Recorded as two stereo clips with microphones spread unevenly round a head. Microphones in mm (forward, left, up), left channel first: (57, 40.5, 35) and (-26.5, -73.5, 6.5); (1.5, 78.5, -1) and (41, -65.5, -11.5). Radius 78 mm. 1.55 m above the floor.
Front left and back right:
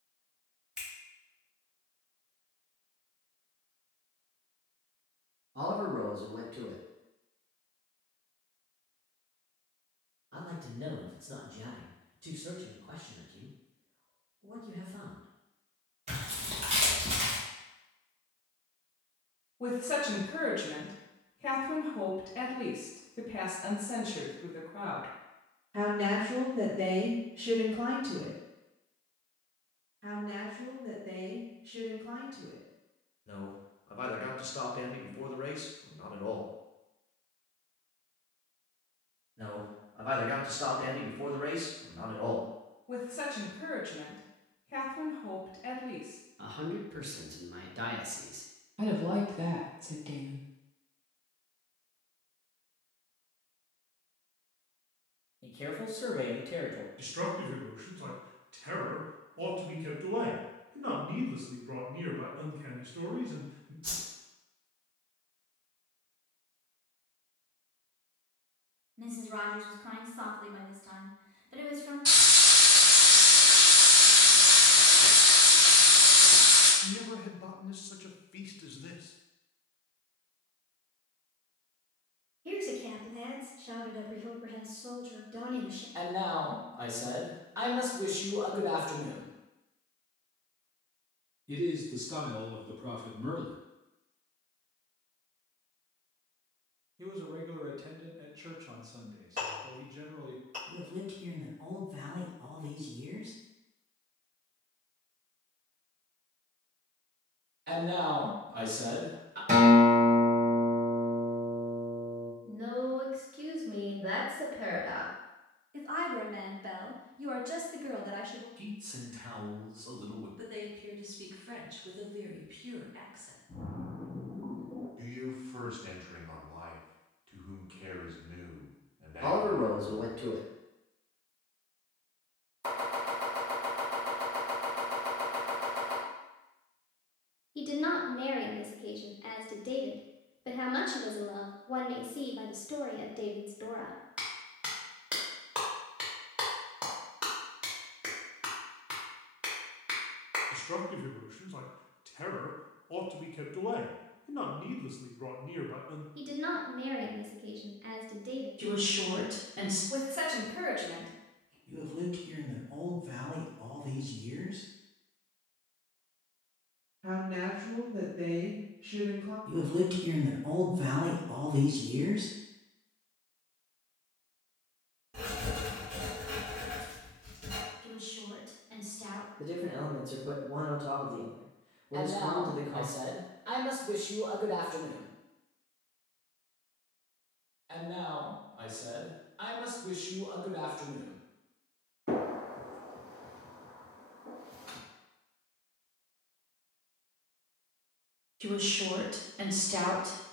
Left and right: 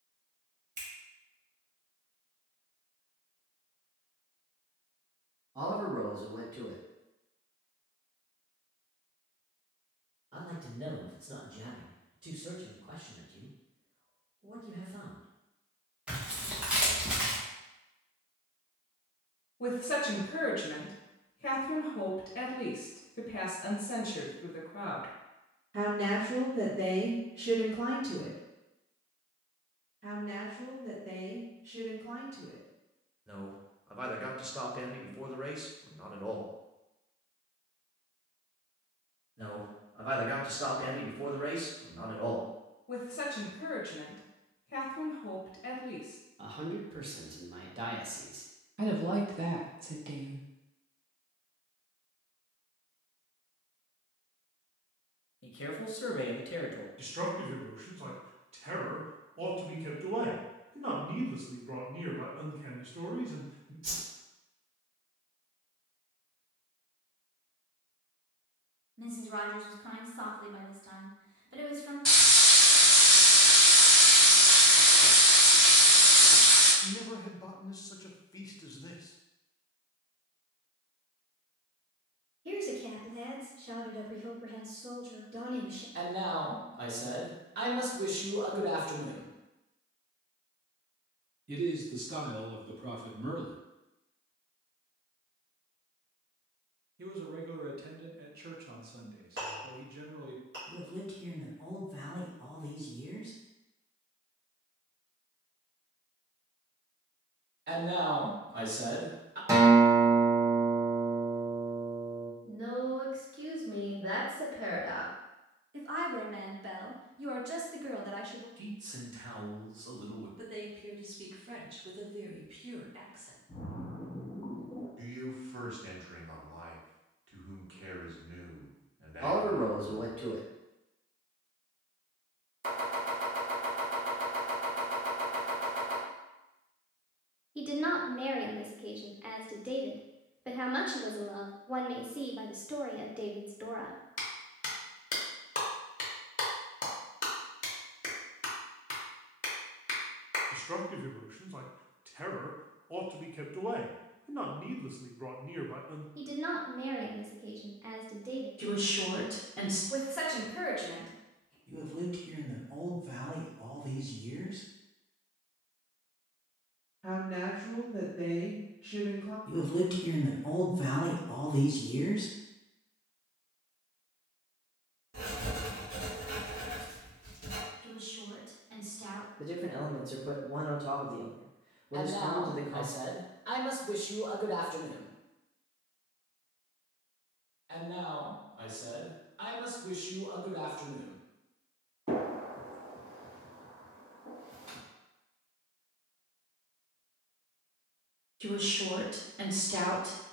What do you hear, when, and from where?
0.8 s a finger snap: 35° right, 1.0 m
5.5 s a man speaking: 145° right, 1.3 m
10.3 s a man speaking: 135° right, 1.1 m
16.1 s tearing paper: 160° right, 0.8 m
19.6 s a woman speaking: 110° left, 0.6 m
25.7 s a woman speaking: 80° right, 1.8 m
30.0 s a woman speaking: 125° right, 1.4 m
33.3 s a man speaking: 10° left, 0.7 m
39.4 s a man speaking: 90° right, 1.3 m
42.9 s a woman speaking: 95° left, 0.5 m
46.4 s a man speaking: 135° right, 0.6 m
48.8 s a woman speaking: 75° right, 0.7 m
55.4 s a man speaking: 125° left, 0.6 m
57.0 s a man speaking: 130° right, 1.0 m
63.8 s a whoosh: 70° right, 1.8 m
69.0 s a woman speaking: 85° right, 1.3 m
72.0 s frying: straight behind, 1.4 m
76.8 s a man speaking: 35° left, 0.5 m
82.5 s a woman speaking: 95° right, 1.8 m
86.0 s a man speaking: 60° right, 0.8 m
91.5 s a man speaking: 60° right, 1.3 m
97.0 s a man speaking: 55° right, 0.7 m
99.4 s a clink: 95° right, 1.9 m
100.7 s a man speaking: 170° right, 0.8 m
107.7 s a man speaking: 110° right, 1.7 m
109.5 s a guitar: 135° right, 0.7 m
112.5 s a woman speaking: 95° right, 1.3 m
115.7 s a woman speaking: 100° right, 0.7 m
118.6 s a man speaking: 95° right, 1.0 m
120.4 s a woman speaking: 130° right, 1.0 m
123.5 s a splash: 90° left, 0.9 m
125.0 s a man speaking: 75° right, 1.0 m
129.2 s a man speaking: 135° right, 1.3 m
132.6 s chopping: 60° right, 1.6 m
137.6 s a woman speaking: 10° left, 0.7 m
144.2 s a clap: 150° left, 0.6 m
150.5 s a man speaking: 5° left, 0.6 m
156.2 s a woman speaking: 145° right, 0.5 m
158.6 s a woman speaking: 175° right, 0.8 m
159.9 s a woman speaking: 165° right, 0.9 m
161.7 s a man speaking: 100° right, 1.8 m
167.0 s a woman speaking: 160° right, 0.6 m
169.5 s a man speaking: 170° left, 0.6 m
175.1 s writing: 85° right, 1.6 m
177.8 s a woman speaking: 85° right, 1.8 m
179.4 s a man speaking: 65° right, 1.5 m
181.9 s a man speaking: 95° right, 1.7 m
187.7 s a man speaking: 70° right, 1.2 m
192.1 s a gunshot: 130° right, 1.5 m
198.4 s a woman speaking: 100° right, 1.4 m